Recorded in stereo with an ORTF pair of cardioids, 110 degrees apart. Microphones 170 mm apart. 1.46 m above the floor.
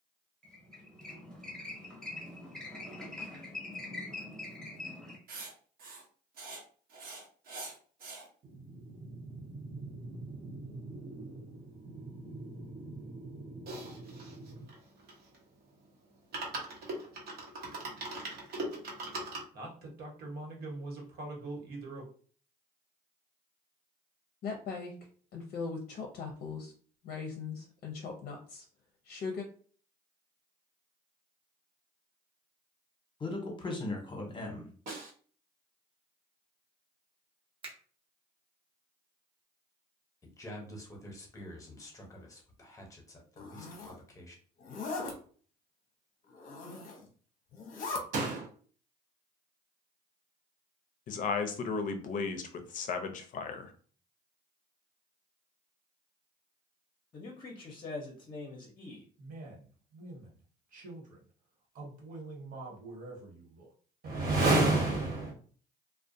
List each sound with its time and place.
0.4 s a squeak: 5° left, 0.9 m
5.3 s writing: 60° right, 0.9 m
8.4 s breathing: 30° right, 0.7 m
13.7 s typing on a keyboard: 65° right, 1.0 m
19.5 s a man speaking: 70° right, 1.2 m
24.4 s a woman speaking: 60° left, 0.6 m
33.2 s a man speaking: 30° left, 0.9 m
34.9 s a snare drum: 50° right, 1.3 m
37.6 s a finger snap: 35° right, 0.8 m
40.2 s a man speaking: 20° left, 0.9 m
43.4 s a zipper: 50° left, 0.7 m
48.1 s a door slam: 50° right, 0.7 m
51.1 s a man speaking: 50° left, 0.5 m
57.1 s a man speaking: 30° left, 0.7 m
59.2 s a man speaking: 55° right, 1.3 m
64.0 s a whoosh: 60° right, 1.3 m